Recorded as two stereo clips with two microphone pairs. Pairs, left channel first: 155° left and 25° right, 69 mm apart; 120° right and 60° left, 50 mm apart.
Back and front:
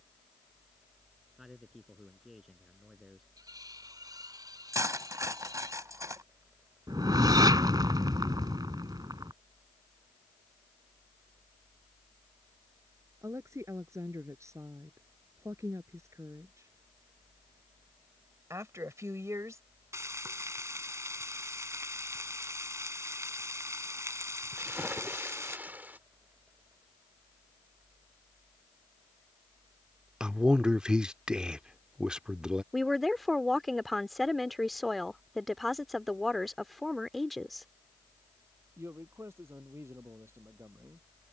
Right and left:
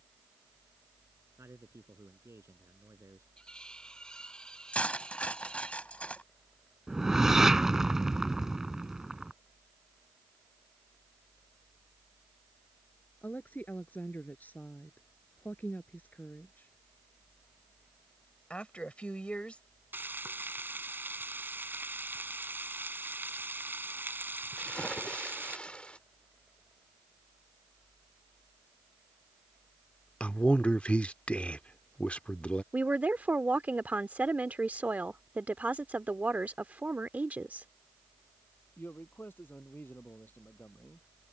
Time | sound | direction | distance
1.4 | a man speaking | 60° left | ?
3.4 | cutlery clinking | 45° right | ?
4.7 | cutlery clinking | 60° right | ?
6.9 | a whoosh | 20° right | ?
13.2 | a woman speaking | 65° right | ?
18.5 | a woman speaking | 60° right | ?
19.9 | frying | 20° left | ?
24.6 | a splash | 70° right | ?
30.2 | a man speaking | 85° right | ?
32.7 | a woman speaking | 65° left | ?
38.8 | a man speaking | 75° right | ?